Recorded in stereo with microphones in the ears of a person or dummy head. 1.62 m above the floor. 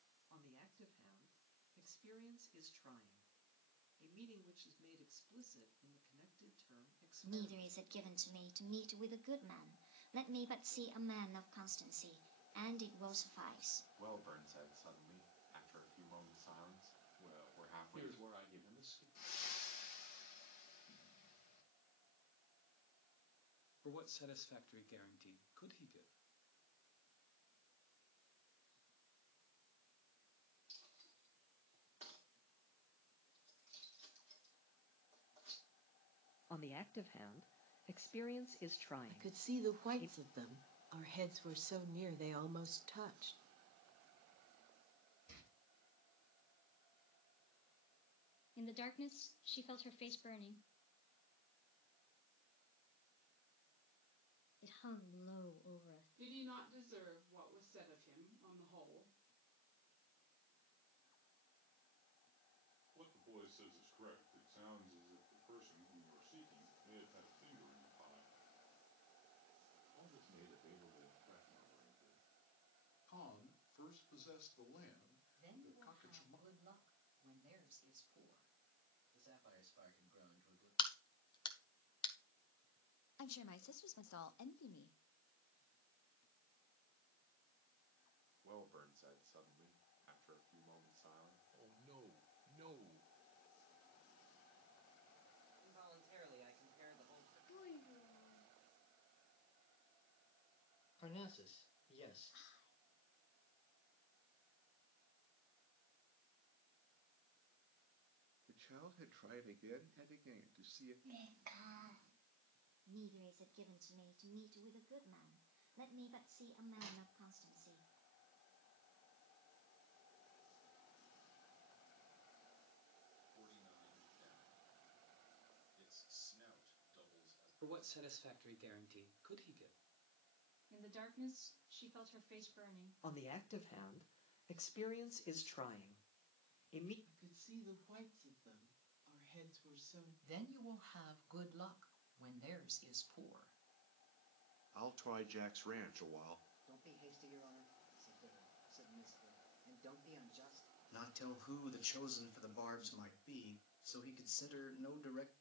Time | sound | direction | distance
0.3 | a man speaking | 85° right | 2.5 m
7.2 | a woman speaking | 70° right (ahead or behind) | 1.0 m
14.0 | a man speaking | 85° right | 3 m
17.2 | a man speaking | 40° right (ahead or behind) | 1.5 m
19.1 | breathing | 40° left (ahead or behind) | 1.1 m
23.8 | a man speaking | 85° left | 1.0 m
30.7 | a dropped coin | 40° right (ahead or behind) | 2.5 m
36.5 | a man speaking | 15° left (ahead or behind) | 0.6 m
39.1 | a woman speaking | 50° right (ahead or behind) | 0.6 m
45.3 | a door slam | 60° right (ahead or behind) | 6 m
48.6 | a woman speaking | 35° left (ahead or behind) | 0.8 m
54.6 | a woman speaking | 65° left (ahead or behind) | 0.8 m
56.2 | a woman speaking | 85° right | 4.5 m
63.0 | a man speaking | 45° right (ahead or behind) | 3 m
69.9 | a man speaking | 60° right (ahead or behind) | 3.5 m
73.1 | a man speaking | 60° left (ahead or behind) | 1.9 m
75.4 | a woman speaking | 45° right (ahead or behind) | 3.5 m
79.1 | a man speaking | 70° right (ahead or behind) | 6.5 m
80.8 | a crack | 20° left (ahead or behind) | 0.6 m
83.2 | a woman speaking | 80° left | 0.7 m
88.4 | a man speaking | 70° right (ahead or behind) | 1.6 m
91.5 | a man speaking | 25° right (ahead or behind) | 1.1 m
95.6 | a man speaking | 45° right (ahead or behind) | 3.5 m
97.5 | a child speaking | 45° left (ahead or behind) | 1.0 m
101.0 | a man speaking | 35° left (ahead or behind) | 1.7 m
102.3 | whispering | 55° left (ahead or behind) | 0.7 m
108.5 | a man speaking | 55° right (ahead or behind) | 1.1 m
111.0 | a child speaking | 50° right (ahead or behind) | 1.3 m
112.9 | a woman speaking | 80° right | 1.0 m
116.8 | knocking | 75° right (ahead or behind) | 2.5 m
123.3 | a man speaking | 75° right (ahead or behind) | 7.5 m
127.6 | a man speaking | 80° right | 1.7 m
130.7 | a woman speaking | 65° right (ahead or behind) | 4 m
133.0 | a man speaking | 30° left (ahead or behind) | 1.0 m
137.1 | a woman speaking | 50° right (ahead or behind) | 3 m
140.2 | a woman speaking | 70° right (ahead or behind) | 1.7 m
144.8 | a man speaking | 75° right (ahead or behind) | 1.0 m
146.7 | a man speaking | 45° right (ahead or behind) | 2 m
150.9 | a man speaking | 65° left (ahead or behind) | 1.6 m